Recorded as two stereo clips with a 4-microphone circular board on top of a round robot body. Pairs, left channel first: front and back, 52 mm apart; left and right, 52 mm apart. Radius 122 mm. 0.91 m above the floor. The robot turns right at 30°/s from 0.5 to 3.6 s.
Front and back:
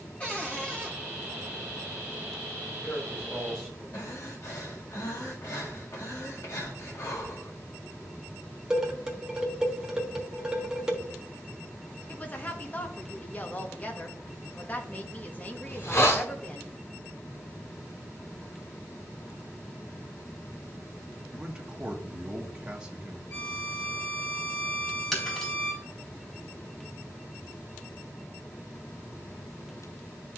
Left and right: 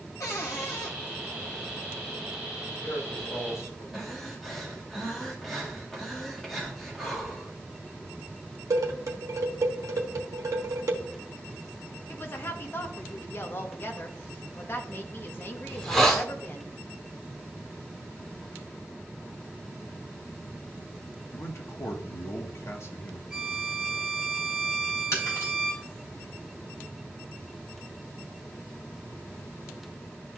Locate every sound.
0.2 s a cupboard door: 65° left, 0.6 m; by 0.9 s 75° left, 0.6 m
2.6 s a man speaking: 40° left, 3.5 m; by 3.8 s 70° left, 3.5 m
3.9 s breathing: 5° left, 1.9 m
8.7 s dishes clattering: 105° right, 1.0 m
12.1 s a woman speaking: 50° left, 1.1 m
15.7 s a hiss: 10° left, 1.8 m
21.3 s a man speaking: 105° left, 1.3 m
23.3 s a violin: straight ahead, 2 m
25.1 s breaking glass: 80° left, 3 m